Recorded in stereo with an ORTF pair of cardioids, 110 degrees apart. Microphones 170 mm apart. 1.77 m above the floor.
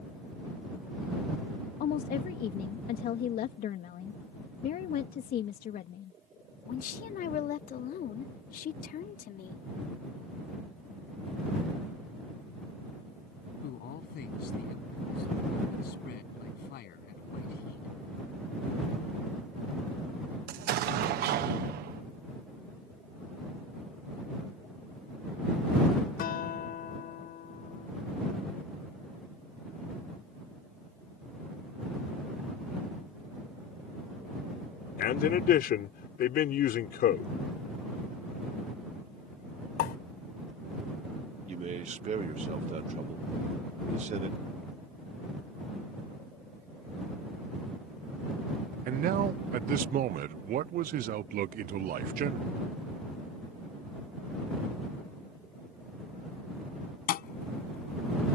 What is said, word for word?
Almost every evening, until he left Durnmelling, Mary went to see Mister Redmayne. When she and I were left alone, she turned to me. Through all things, the impulse of love spread like fire at white heat. And in addition, they've been using code. You may spare yourself that trouble. The Senate. And now, at this moment, what was his outlook into life generally?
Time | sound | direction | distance
1.8 | a woman speaking | 60° left | ?
6.7 | a woman speaking | 60° left | ?
13.6 | a man speaking | 70° left | ?
20.5 | an explosion | 70° right | ?
26.2 | a guitar | 65° left | ?
35.0 | a man speaking | 65° left | ?
39.8 | a pop | 70° left | ?
41.5 | a man speaking | 40° right | ?
48.9 | a man speaking | 60° right | ?
57.1 | a thud | 65° left | ?